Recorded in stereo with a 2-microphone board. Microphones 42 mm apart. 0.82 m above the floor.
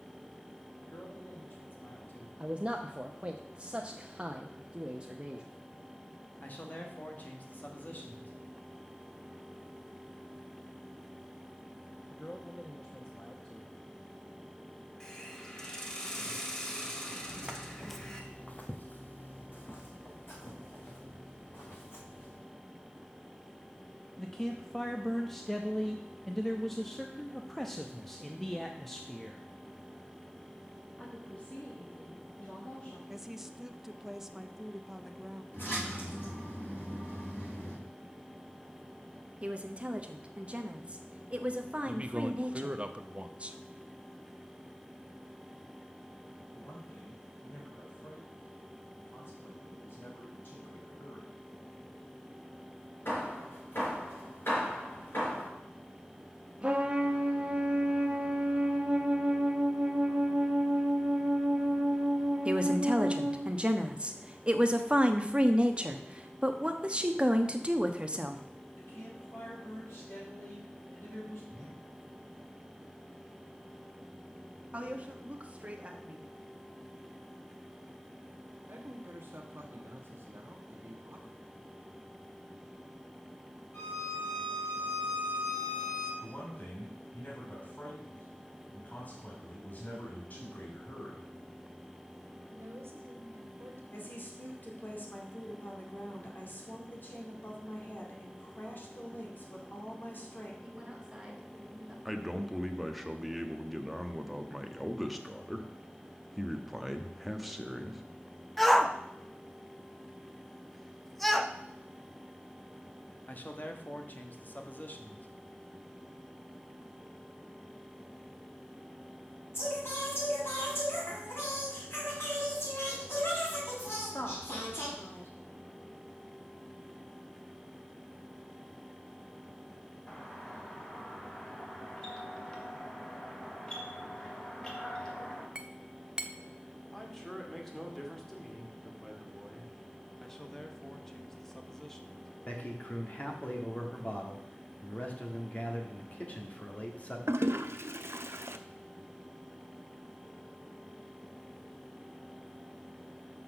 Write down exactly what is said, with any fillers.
I was not before acquainted with such kind of doings or danger. I shall therefore change the supposition. The girl and the Englishman smiled too. The campfire burned steadily, and there was a certain oppressiveness in the atmosphere. As he stooped to place my food upon the ground. He was intelligent and generous. It was a fine, free nature. Let me go and clear it up at once. He was intelligent and generous. It was a fine, free nature. But what was she going to do with herself? The campfire burned steadily, and there was... Alyosha looked straight at me. I think you better stop talking nonsense now and be quiet. For one thing, he never got frightened, and consequently was never in too great a hurry. As he stooped to place my food upon the ground, I swung the chain above my head and crashed the links with all my strength. He went outside. I don't believe I shall be able to get on without my eldest daughter, he replied, half serious. Ah! Ah! I shall therefore change the supposition. No difference to me, replied the boy. I shall therefore change the supposition. Becky crooned happily over her bottle, and the rest of them gathered in the kitchen for a late supper.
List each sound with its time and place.
0.8 s a man speaking: 55° left (ahead or behind), 2.5 m
2.4 s a man speaking: 25° right (ahead or behind), 0.7 m
6.4 s a man speaking: 45° left (ahead or behind), 1.7 m
12.1 s a man speaking: 30° left (ahead or behind), 0.9 m
15.0 s a hiss: 15° left (ahead or behind), 1.7 m
17.2 s footsteps: 35° right (ahead or behind), 1.0 m; by 22.4 s 60° left (ahead or behind), 5 m
24.2 s a man speaking: 5° left (ahead or behind), 0.7 m
31.0 s a woman speaking: 35° left (ahead or behind), 1.8 m
33.1 s a woman speaking: 10° right (ahead or behind), 0.6 m
35.5 s a splash: 55° left (ahead or behind), 4 m
39.4 s a woman speaking: 30° right (ahead or behind), 0.9 m
41.9 s a man speaking: 30° right (ahead or behind), 0.7 m
46.5 s a man speaking: 60° left (ahead or behind), 4 m
53.0 s hammering: 60° left (ahead or behind), 4.5 m
56.6 s a trumpet: 25° right (ahead or behind), 0.9 m
62.5 s a woman speaking: 25° right (ahead or behind), 1.0 m
68.7 s a man speaking: 65° left (ahead or behind), 5 m
71.5 s a whoosh: 10° left (ahead or behind), 4.5 m
74.7 s a woman speaking: 30° right (ahead or behind), 1.3 m
78.7 s a man speaking: 60° right (ahead or behind), 1.1 m
83.7 s a violin: 80° left, 3 m
86.2 s a man speaking: 40° left (ahead or behind), 3 m
92.5 s a woman speaking: 70° right (ahead or behind), 1.7 m
93.9 s a woman speaking: 45° left (ahead or behind), 2 m
100.6 s a woman speaking: 15° right (ahead or behind), 2.5 m
102.0 s a man speaking: centre (ahead or behind), 1.0 m
108.6 s a shout: 5° left (ahead or behind), 0.8 m
113.3 s a man speaking: 45° left (ahead or behind), 1.0 m
119.5 s singing: 70° left (ahead or behind), 5 m
124.0 s a woman speaking: 70° left (ahead or behind), 1.7 m
130.1 s a doorbell: 20° left (ahead or behind), 1.7 m
135.6 s a clink: 20° right (ahead or behind), 0.7 m
136.9 s a man speaking: 10° left (ahead or behind), 1.8 m
140.2 s a man speaking: 10° left (ahead or behind), 1.1 m
142.4 s a man speaking: 35° left (ahead or behind), 1.5 m
147.3 s a toilet flushing: 75° right (ahead or behind), 0.6 m